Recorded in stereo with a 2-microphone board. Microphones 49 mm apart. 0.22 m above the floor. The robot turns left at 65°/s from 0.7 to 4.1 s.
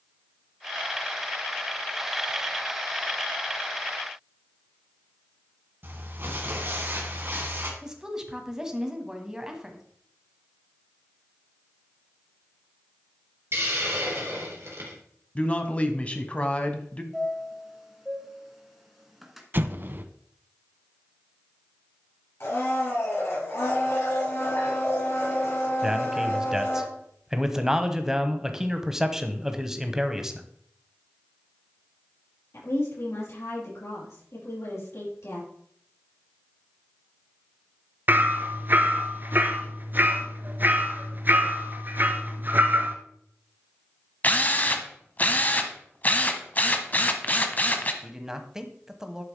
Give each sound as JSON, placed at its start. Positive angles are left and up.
{"t": 5.8, "sound": "crumpling", "side_deg": -45, "distance_m": 2.0}
{"t": 7.8, "sound": "a woman speaking", "side_deg": -10, "distance_m": 1.6}
{"t": 13.5, "sound": "a hiss", "side_deg": -60, "distance_m": 3.5}
{"t": 15.3, "sound": "a man speaking", "side_deg": 25, "distance_m": 1.2}
{"t": 17.1, "sound": "a chime", "side_deg": -5, "distance_m": 1.5}
{"t": 19.5, "sound": "an explosion", "side_deg": -45, "distance_m": 0.7}
{"t": 22.4, "sound": "a blender", "side_deg": 65, "distance_m": 5.5}
{"t": 25.8, "sound": "a man speaking", "side_deg": -10, "distance_m": 1.0}
{"t": 32.5, "sound": "a woman speaking", "side_deg": 70, "distance_m": 5.5}
{"t": 38.1, "sound": "hammering", "side_deg": -40, "distance_m": 1.0}
{"t": 44.2, "sound": "a drill", "side_deg": 35, "distance_m": 1.0}
{"t": 48.0, "sound": "a man speaking", "side_deg": -10, "distance_m": 1.0}